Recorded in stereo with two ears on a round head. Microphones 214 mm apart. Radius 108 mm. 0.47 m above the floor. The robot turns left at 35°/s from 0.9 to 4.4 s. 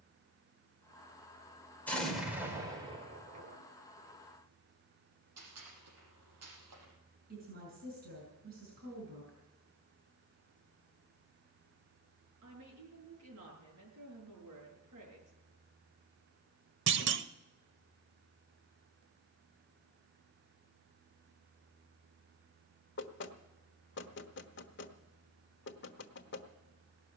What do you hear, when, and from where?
1.9 s an explosion: 10° left, 2.0 m; by 3.6 s 50° right, 2.0 m
5.4 s a gunshot: 80° right, 5 m
7.3 s a woman speaking: 55° right (ahead or behind), 5 m
12.4 s a woman speaking: 75° right (ahead or behind), 6.5 m
16.9 s a clunk: 50° right (ahead or behind), 0.7 m
23.0 s knocking: 50° left (ahead or behind), 1.2 m